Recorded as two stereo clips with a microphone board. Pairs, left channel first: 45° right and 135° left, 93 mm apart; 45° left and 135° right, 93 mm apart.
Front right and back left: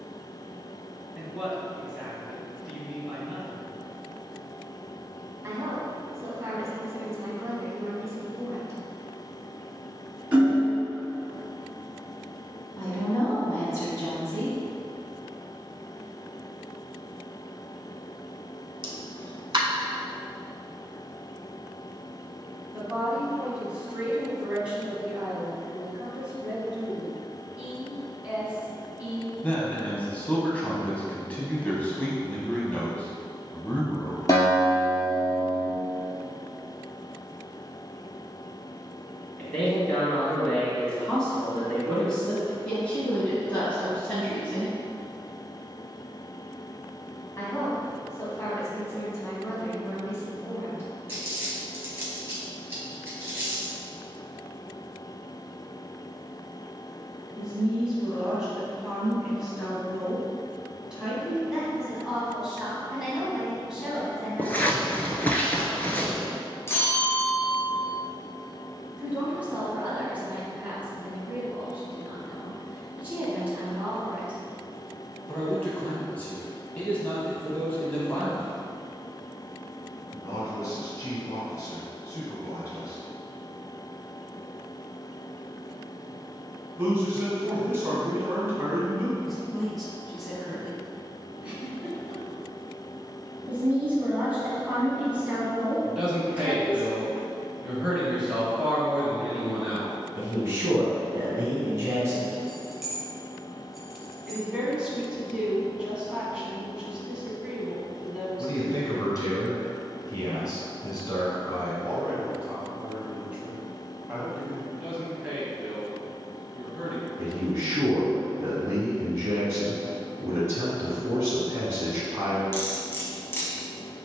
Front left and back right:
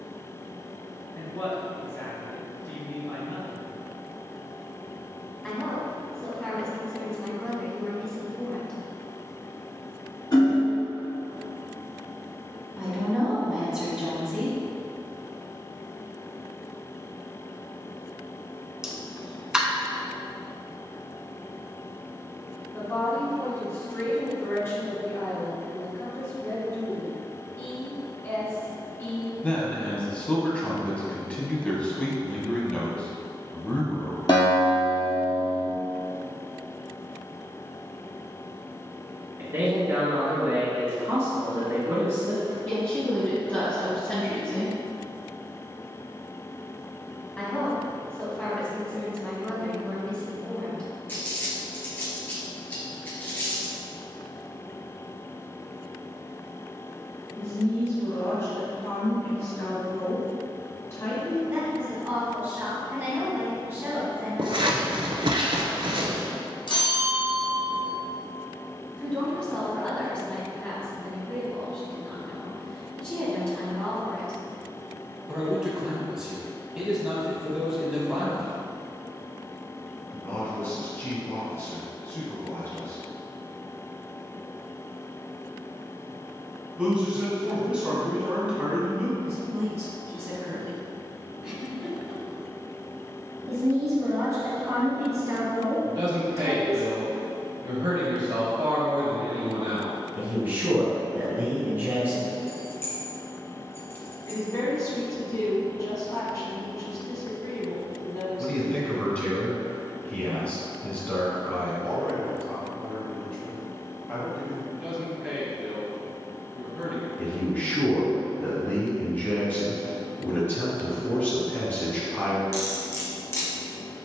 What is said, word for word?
And what exactly do you mean by nothing? I know, so far as concerns my brother, you are misinformed. I don't know, answered Johnsy. The body pointed straight in the direction of the island, and the compass read duly E S E. Then, as the silver trumpets continued their sweet, lingering notes, if they had gone all the way, it is possible that they would have stood. He accumulated dust over centuries, eh? I know. So far as concerns my brother, you are misinformed. His knees were lodged upon in stout rope, tightly. That was an awful shock, and I know why they didn't show it, said my who don't herself for others might perhaps have been agreeable, she did not know. But she had no time at all for it. But I want to grant, monsieur, it is not fit for those in the Freimacht. The Nautilus's chief officer supervised us. Those who set forth this argument are entirely nuns. Wait, she said curtly. His knees were lodged upon in stout rope. It doesn't pay, Phil. You're hurting yourself far more than anyone else. And he was sure that Lee and Jansen... It is very sweet to do a just action which is disagreeable to those... What do you think of her, Taylor? He asked, his dark eye already on top of whatever you were trying. I don't give in. It doesn't pay, Phil. You're hurting. And he was sure that Lee and Jackson would attempt to force a passage higher...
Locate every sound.
1.1 s a man speaking: 55° left, 1.6 m
5.4 s a woman speaking: 120° left, 1.1 m
10.3 s hammering: 65° left, 1.4 m
12.8 s a woman speaking: 60° right, 1.4 m
18.8 s a pop: 145° left, 0.7 m
22.7 s a woman speaking: 70° left, 1.4 m
29.4 s a man speaking: 5° right, 1.0 m
34.3 s a guitar: 10° left, 1.5 m
39.4 s a man speaking: 115° right, 1.9 m
42.6 s a woman speaking: 5° left, 1.5 m
47.4 s a woman speaking: 25° right, 1.4 m
51.1 s crumpling: 90° left, 1.9 m
57.4 s a woman speaking: 60° left, 1.3 m
61.5 s a woman speaking: 150° right, 1.6 m
64.4 s scissors: 115° right, 0.7 m
66.7 s a bell: 15° left, 1.0 m
69.0 s a woman speaking: 100° left, 1.5 m
75.3 s a man speaking: 70° right, 1.0 m
80.1 s a man speaking: 10° right, 2.0 m
86.8 s a man speaking: 165° left, 1.5 m
89.2 s a woman speaking: 135° right, 1.1 m
91.4 s a giggle: 170° left, 1.6 m
93.5 s a woman speaking: 155° right, 1.5 m
95.8 s a man speaking: 145° right, 1.8 m
100.2 s a man speaking: 170° left, 1.8 m
102.5 s keys jangling: 50° left, 0.7 m
104.2 s a woman speaking: 60° left, 1.4 m
108.4 s a man speaking: 25° right, 1.7 m
111.8 s a man speaking: 90° left, 1.7 m
114.7 s a man speaking: 175° right, 1.0 m
117.2 s a man speaking: 100° left, 1.3 m
122.5 s cutlery clinking: 5° left, 0.9 m